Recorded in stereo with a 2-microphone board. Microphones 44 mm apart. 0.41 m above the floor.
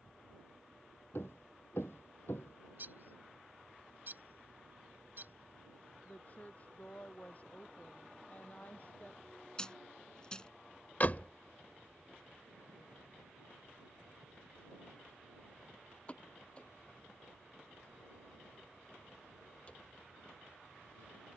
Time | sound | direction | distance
1.1 | hammering | 60° left (ahead or behind) | ?
2.7 | a bird | 50° right (ahead or behind) | ?
6.0 | a woman speaking | 35° left (ahead or behind) | ?
9.6 | a dropped coin | 20° left (ahead or behind) | ?
11.0 | a door slam | 40° left (ahead or behind) | ?
16.1 | a pop | 25° left (ahead or behind) | ?